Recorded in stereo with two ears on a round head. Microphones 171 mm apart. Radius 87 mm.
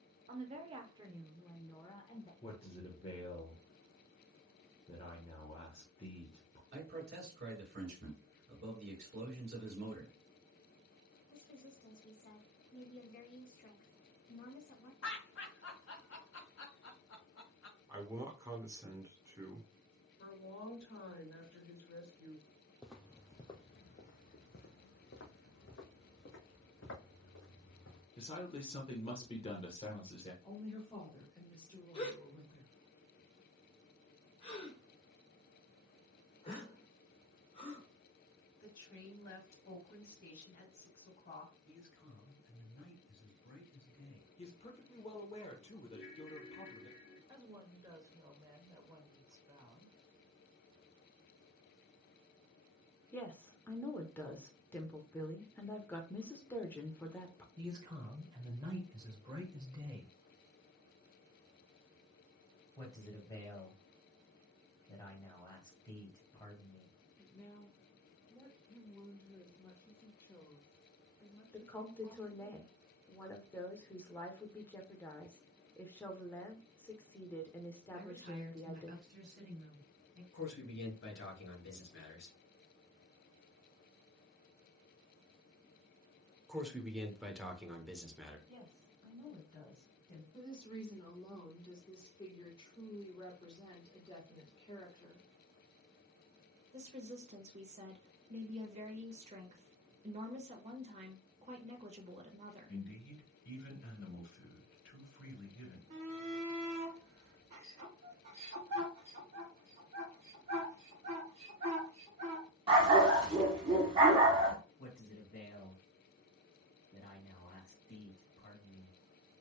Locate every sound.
0.3 s a woman speaking: 40° right (ahead or behind), 1.0 m; by 2.3 s 30° left (ahead or behind), 0.9 m
2.4 s a man speaking: 30° left (ahead or behind), 1.1 m
6.7 s a man speaking: 55° right (ahead or behind), 2.5 m
11.3 s a woman speaking: 45° left (ahead or behind), 2.5 m
15.0 s laughter: 70° left (ahead or behind), 2.5 m
17.9 s a man speaking: 15° right (ahead or behind), 1.0 m
20.2 s a woman speaking: 65° left (ahead or behind), 3 m
22.8 s footsteps: 5° right (ahead or behind), 0.7 m; by 28.1 s 75° left (ahead or behind), 2.5 m
28.2 s a man speaking: 30° left (ahead or behind), 0.9 m
30.4 s a woman speaking: 15° left (ahead or behind), 1.9 m
31.9 s a gasp: 30° left (ahead or behind), 1.8 m
38.6 s a woman speaking: 45° left (ahead or behind), 2.5 m
41.6 s a man speaking: 65° left (ahead or behind), 2.5 m
44.4 s a man speaking: 30° left (ahead or behind), 0.8 m
45.9 s a ringtone: 55° left (ahead or behind), 1.8 m
47.3 s a woman speaking: 20° right (ahead or behind), 1.5 m
53.1 s a woman speaking: 10° left (ahead or behind), 0.8 m
57.6 s a man speaking: 20° right (ahead or behind), 1.1 m
62.8 s a man speaking: 20° left (ahead or behind), 2.5 m
67.2 s a woman speaking: 10° left (ahead or behind), 0.9 m
71.5 s a woman speaking: 10° left (ahead or behind), 0.8 m
77.9 s a woman speaking: 50° right (ahead or behind), 2.5 m
80.3 s a man speaking: 60° left (ahead or behind), 2 m
86.5 s a man speaking: centre (ahead or behind), 0.8 m
88.5 s a woman speaking: 30° left (ahead or behind), 2 m
90.3 s a woman speaking: 25° left (ahead or behind), 1.5 m
96.7 s a woman speaking: 35° right (ahead or behind), 1.1 m
102.7 s a man speaking: 65° left (ahead or behind), 2 m
105.9 s a shout: 35° right (ahead or behind), 1.6 m
112.7 s a dog barking: 25° right (ahead or behind), 1.2 m
114.8 s a man speaking: 45° left (ahead or behind), 2.5 m